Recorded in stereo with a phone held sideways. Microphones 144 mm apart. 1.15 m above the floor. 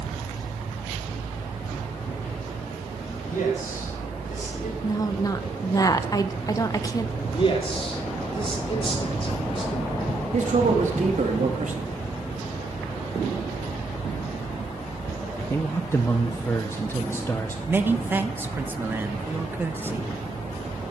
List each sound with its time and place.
3.3 s a man speaking: 85° left, 6 m
4.8 s a woman speaking: 25° left (ahead or behind), 1.0 m
7.3 s a man speaking: 40° left (ahead or behind), 3 m
10.3 s a man speaking: 65° right (ahead or behind), 2.5 m
15.5 s a man speaking: 20° left (ahead or behind), 0.9 m
17.7 s a man speaking: 15° right (ahead or behind), 1.1 m